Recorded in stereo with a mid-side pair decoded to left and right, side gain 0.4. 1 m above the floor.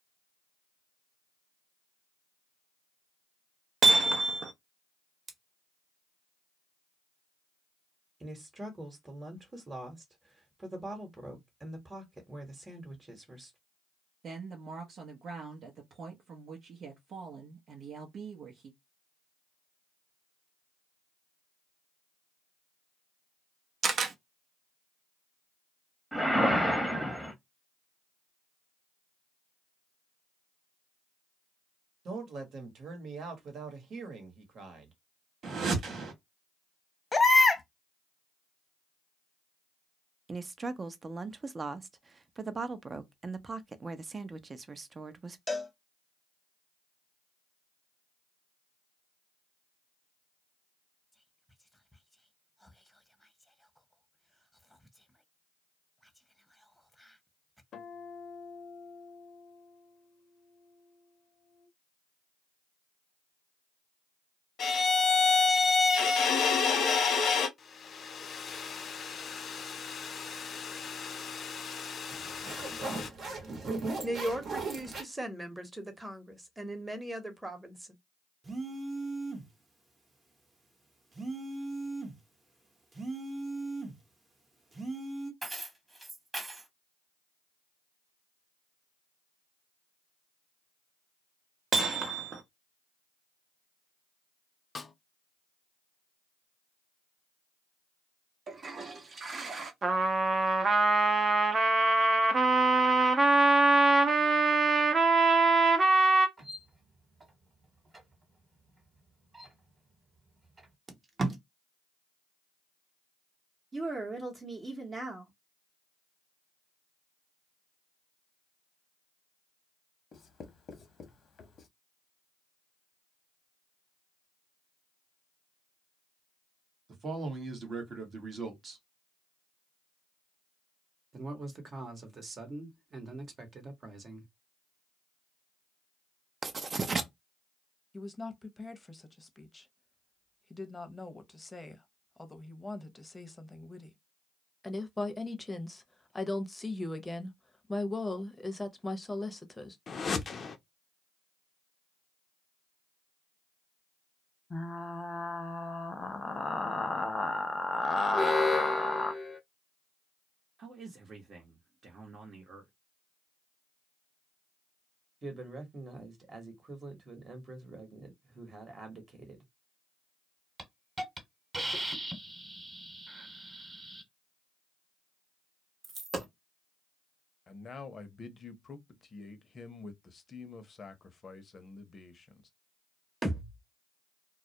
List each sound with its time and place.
3.8 s hammering: 55° right, 0.5 m
5.3 s scissors: 45° right, 1.0 m
8.2 s a woman speaking: 20° right, 1.0 m
14.2 s a woman speaking: 65° right, 0.6 m
23.8 s a camera shutter: 55° right, 0.6 m
26.1 s a whoosh: straight ahead, 0.9 m
32.0 s a man speaking: 65° right, 1.0 m
35.4 s a whoosh: 65° right, 1.1 m
37.1 s a baby crying: 30° left, 0.7 m
40.3 s a woman speaking: 35° right, 0.6 m
45.5 s a cowbell: 10° left, 0.8 m
51.1 s whispering: 5° left, 0.7 m
57.7 s a guitar: 70° left, 0.7 m
64.6 s a violin: 70° left, 0.9 m
67.6 s a hair dryer: 50° left, 0.6 m
72.1 s a zipper: 60° right, 0.9 m
74.0 s a woman speaking: 15° right, 0.9 m
78.4 s a phone buzzing: 30° right, 0.9 m
85.4 s keys jangling: 20° right, 1.2 m
91.7 s hammering: 55° right, 0.7 m
94.8 s a snare drum: 30° left, 0.5 m
98.5 s a toilet flushing: 45° right, 0.7 m
99.8 s a trumpet: 40° right, 0.6 m
106.4 s a squeak: 35° right, 1.1 m
110.9 s tape being pulled: 35° right, 0.9 m
113.7 s a woman speaking: 35° right, 0.8 m
120.1 s writing: 55° left, 0.8 m
126.9 s a man speaking: 50° right, 1.1 m
131.1 s a man speaking: 50° right, 0.9 m
136.4 s writing: 40° right, 0.5 m
137.9 s a woman speaking: 15° left, 0.8 m
144.6 s a woman speaking: 15° left, 0.7 m
149.9 s a whoosh: 45° left, 0.5 m
154.5 s frying: 35° left, 0.7 m
158.1 s an alarm: 5° left, 0.7 m
160.6 s a man speaking: 55° right, 0.8 m
165.2 s a man speaking: 45° right, 1.0 m
170.6 s a hiss: 20° right, 1.3 m
175.8 s a dropped coin: 55° right, 0.8 m
177.5 s a man speaking: 40° left, 0.7 m
183.2 s a thud: 25° right, 1.1 m